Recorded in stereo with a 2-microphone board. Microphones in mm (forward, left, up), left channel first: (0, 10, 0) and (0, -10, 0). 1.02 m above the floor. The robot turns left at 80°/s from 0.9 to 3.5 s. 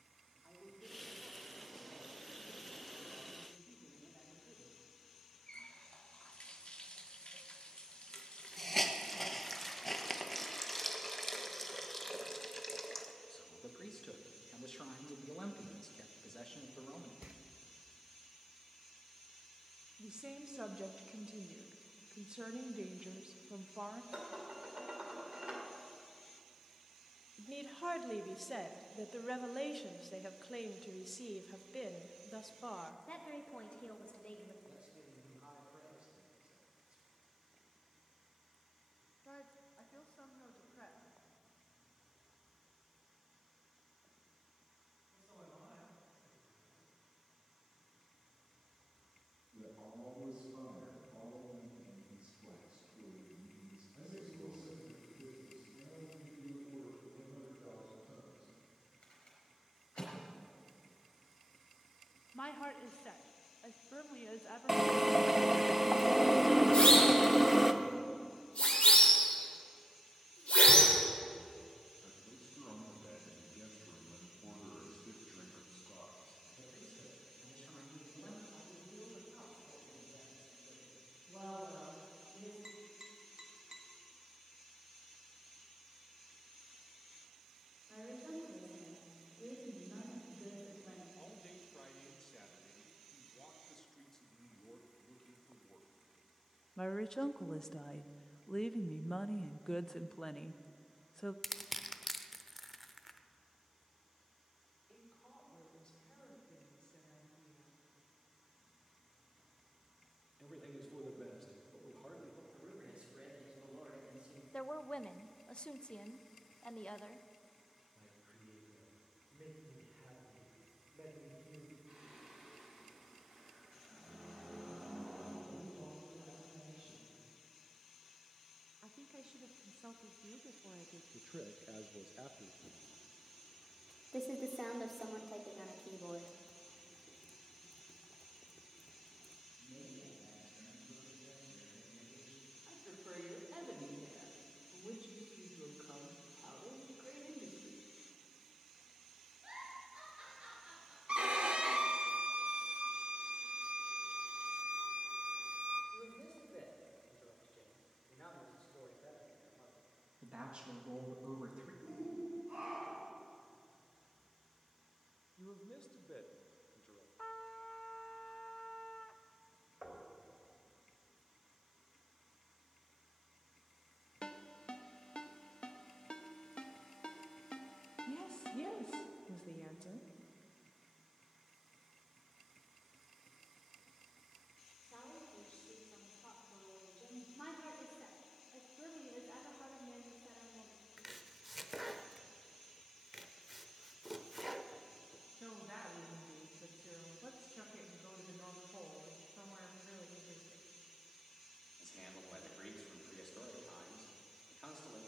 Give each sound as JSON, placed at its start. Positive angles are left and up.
{"t": 0.4, "sound": "a man speaking", "azimuth_deg": -170, "distance_m": 3.0}
{"t": 5.5, "sound": "a running tap", "side_deg": 70, "distance_m": 1.1}
{"t": 8.1, "sound": "a hiss", "side_deg": 10, "distance_m": 1.1}
{"t": 13.3, "sound": "a man speaking", "side_deg": 25, "distance_m": 1.4}
{"t": 17.2, "sound": "a door slam", "side_deg": -70, "distance_m": 0.7}
{"t": 20.0, "sound": "a woman speaking", "side_deg": -50, "distance_m": 1.1}
{"t": 24.1, "sound": "dishes clattering", "side_deg": -60, "distance_m": 1.9}
{"t": 27.4, "sound": "a woman speaking", "side_deg": 5, "distance_m": 0.8}
{"t": 33.1, "sound": "a woman speaking", "side_deg": 65, "distance_m": 1.6}
{"t": 34.6, "sound": "a man speaking", "side_deg": -70, "distance_m": 2.5}
{"t": 39.2, "sound": "a woman speaking", "side_deg": 60, "distance_m": 1.7}
{"t": 45.1, "sound": "a man speaking", "side_deg": -75, "distance_m": 6.0}
{"t": 49.5, "sound": "a man speaking", "side_deg": -75, "distance_m": 7.5}
{"t": 53.9, "sound": "a man speaking", "side_deg": -80, "distance_m": 5.5}
{"t": 59.0, "sound": "a rattle", "side_deg": 55, "distance_m": 4.5}
{"t": 62.3, "sound": "a woman speaking", "side_deg": 65, "distance_m": 0.7}
{"t": 64.7, "sound": "a drill", "side_deg": -10, "distance_m": 0.7}
{"t": 66.7, "sound": "a siren", "side_deg": 55, "distance_m": 3.5}
{"t": 72.0, "sound": "a man speaking", "side_deg": 15, "distance_m": 1.9}
{"t": 76.2, "sound": "a man speaking", "side_deg": 65, "distance_m": 4.5}
{"t": 78.5, "sound": "a man speaking", "side_deg": -60, "distance_m": 6.0}
{"t": 81.3, "sound": "a woman speaking", "side_deg": -70, "distance_m": 5.0}
{"t": 82.7, "sound": "tapping", "side_deg": -40, "distance_m": 1.9}
{"t": 87.9, "sound": "a woman speaking", "side_deg": -50, "distance_m": 5.0}
{"t": 91.2, "sound": "a man speaking", "side_deg": 25, "distance_m": 1.6}
{"t": 96.8, "sound": "a woman speaking", "side_deg": 20, "distance_m": 0.6}
{"t": 101.4, "sound": "crushing", "side_deg": 10, "distance_m": 0.7}
{"t": 104.9, "sound": "a woman speaking", "side_deg": 45, "distance_m": 3.5}
{"t": 110.4, "sound": "a man speaking", "side_deg": 15, "distance_m": 2.0}
{"t": 112.5, "sound": "a man speaking", "side_deg": -75, "distance_m": 3.5}
{"t": 114.5, "sound": "a woman speaking", "side_deg": 50, "distance_m": 0.5}
{"t": 118.0, "sound": "a man speaking", "side_deg": -60, "distance_m": 3.5}
{"t": 121.9, "sound": "singing", "side_deg": -65, "distance_m": 5.5}
{"t": 125.4, "sound": "a woman speaking", "side_deg": -75, "distance_m": 6.0}
{"t": 128.8, "sound": "a woman speaking", "side_deg": -45, "distance_m": 0.6}
{"t": 131.1, "sound": "a man speaking", "side_deg": -25, "distance_m": 0.5}
{"t": 132.6, "sound": "typing on a keyboard", "side_deg": 10, "distance_m": 1.0}
{"t": 139.5, "sound": "a man speaking", "side_deg": -75, "distance_m": 7.5}
{"t": 142.7, "sound": "a woman speaking", "side_deg": -50, "distance_m": 2.5}
{"t": 149.4, "sound": "a giggle", "side_deg": -65, "distance_m": 5.0}
{"t": 151.1, "sound": "a violin", "side_deg": -70, "distance_m": 1.3}
{"t": 155.9, "sound": "a man speaking", "side_deg": 50, "distance_m": 3.5}
{"t": 160.2, "sound": "a woman speaking", "side_deg": -60, "distance_m": 1.6}
{"t": 161.8, "sound": "a shout", "side_deg": -90, "distance_m": 6.5}
{"t": 165.4, "sound": "a man speaking", "side_deg": 35, "distance_m": 0.9}
{"t": 167.2, "sound": "a trumpet", "side_deg": 30, "distance_m": 0.5}
{"t": 169.8, "sound": "knocking", "side_deg": -40, "distance_m": 3.0}
{"t": 174.2, "sound": "a ringtone", "side_deg": 55, "distance_m": 0.8}
{"t": 178.1, "sound": "a woman speaking", "side_deg": 35, "distance_m": 1.1}
{"t": 184.8, "sound": "a woman speaking", "side_deg": 75, "distance_m": 4.0}
{"t": 187.3, "sound": "a woman speaking", "side_deg": 10, "distance_m": 2.0}
{"t": 191.0, "sound": "chopping", "side_deg": -5, "distance_m": 0.7}
{"t": 195.4, "sound": "a woman speaking", "side_deg": -15, "distance_m": 1.4}
{"t": 201.8, "sound": "a man speaking", "side_deg": 25, "distance_m": 2.5}